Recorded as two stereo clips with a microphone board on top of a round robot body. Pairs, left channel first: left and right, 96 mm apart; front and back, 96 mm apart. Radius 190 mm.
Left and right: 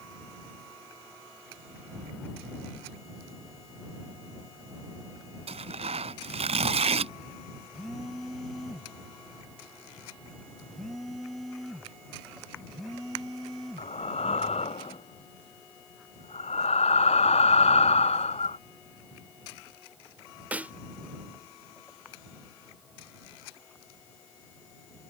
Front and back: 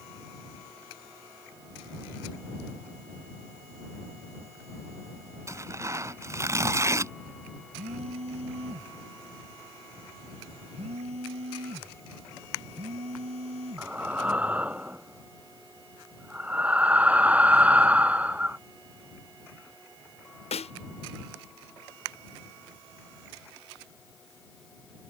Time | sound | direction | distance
5.5 | tearing paper | 115° right | ?
7.7 | a phone buzzing | straight behind | ?
13.8 | breathing | 105° left | ?
20.5 | a snare drum | 15° right | ?